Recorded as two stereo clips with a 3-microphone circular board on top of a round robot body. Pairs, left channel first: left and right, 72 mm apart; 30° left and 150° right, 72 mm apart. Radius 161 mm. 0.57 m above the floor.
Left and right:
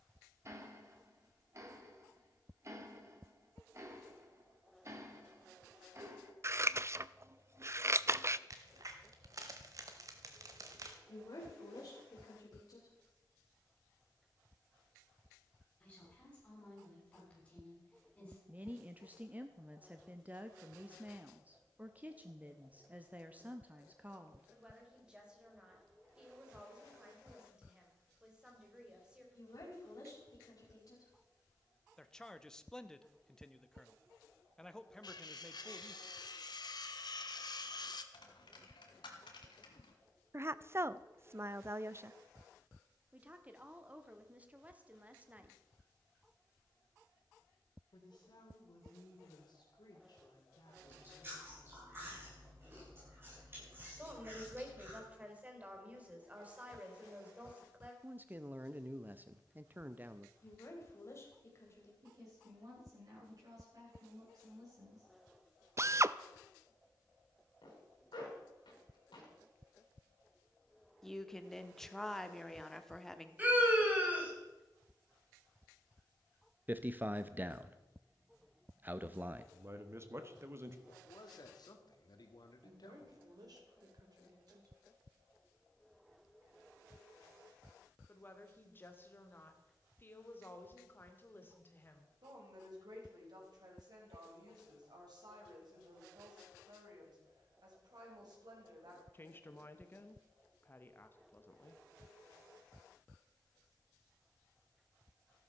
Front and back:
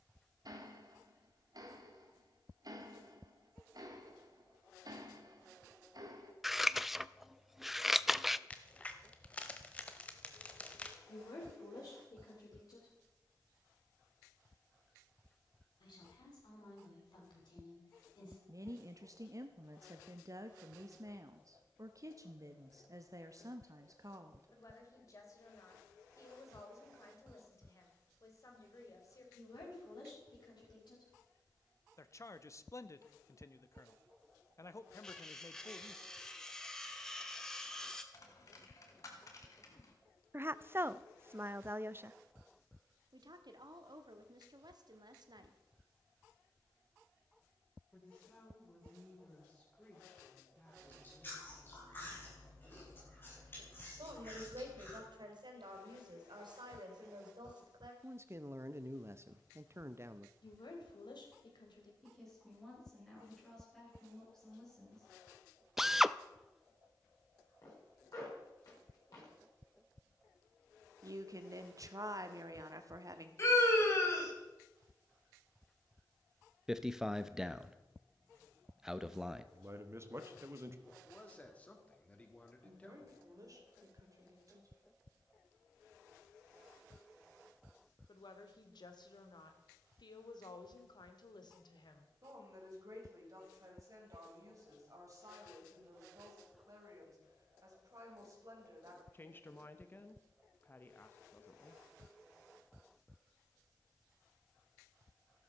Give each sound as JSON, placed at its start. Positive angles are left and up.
{"t": 0.5, "sound": "ticking", "azimuth_deg": -135, "distance_m": 2.5}
{"t": 6.4, "sound": "scissors", "azimuth_deg": -65, "distance_m": 0.6}
{"t": 8.5, "sound": "a crack", "azimuth_deg": -45, "distance_m": 0.8}
{"t": 11.1, "sound": "a woman speaking", "azimuth_deg": 60, "distance_m": 3.0}
{"t": 15.8, "sound": "a woman speaking", "azimuth_deg": 20, "distance_m": 7.0}
{"t": 18.5, "sound": "a woman speaking", "azimuth_deg": -150, "distance_m": 1.0}
{"t": 24.5, "sound": "a woman speaking", "azimuth_deg": -10, "distance_m": 3.5}
{"t": 29.4, "sound": "a woman speaking", "azimuth_deg": 50, "distance_m": 5.0}
{"t": 32.0, "sound": "a man speaking", "azimuth_deg": 10, "distance_m": 1.0}
{"t": 35.0, "sound": "cutlery clinking", "azimuth_deg": 110, "distance_m": 1.1}
{"t": 38.1, "sound": "a dropped coin", "azimuth_deg": 80, "distance_m": 1.7}
{"t": 40.3, "sound": "a woman speaking", "azimuth_deg": -115, "distance_m": 0.6}
{"t": 43.1, "sound": "a woman speaking", "azimuth_deg": -160, "distance_m": 1.6}
{"t": 47.9, "sound": "a woman speaking", "azimuth_deg": 105, "distance_m": 3.0}
{"t": 50.8, "sound": "chewing", "azimuth_deg": -30, "distance_m": 7.0}
{"t": 54.0, "sound": "a woman speaking", "azimuth_deg": -160, "distance_m": 3.5}
{"t": 58.0, "sound": "a man speaking", "azimuth_deg": -135, "distance_m": 0.8}
{"t": 60.4, "sound": "a woman speaking", "azimuth_deg": 40, "distance_m": 3.0}
{"t": 62.0, "sound": "a woman speaking", "azimuth_deg": -55, "distance_m": 8.5}
{"t": 65.8, "sound": "a drill", "azimuth_deg": -65, "distance_m": 0.5}
{"t": 67.6, "sound": "a zipper", "azimuth_deg": 70, "distance_m": 5.0}
{"t": 71.0, "sound": "a woman speaking", "azimuth_deg": 175, "distance_m": 1.3}
{"t": 73.4, "sound": "a scream", "azimuth_deg": -20, "distance_m": 4.0}
{"t": 76.7, "sound": "a man speaking", "azimuth_deg": -75, "distance_m": 0.7}
{"t": 79.5, "sound": "a man speaking", "azimuth_deg": -120, "distance_m": 1.6}
{"t": 80.9, "sound": "a man speaking", "azimuth_deg": 100, "distance_m": 2.0}
{"t": 82.6, "sound": "a woman speaking", "azimuth_deg": -115, "distance_m": 3.5}
{"t": 88.1, "sound": "a woman speaking", "azimuth_deg": 30, "distance_m": 2.0}
{"t": 92.2, "sound": "a woman speaking", "azimuth_deg": -110, "distance_m": 5.0}
{"t": 99.1, "sound": "a woman speaking", "azimuth_deg": 60, "distance_m": 1.2}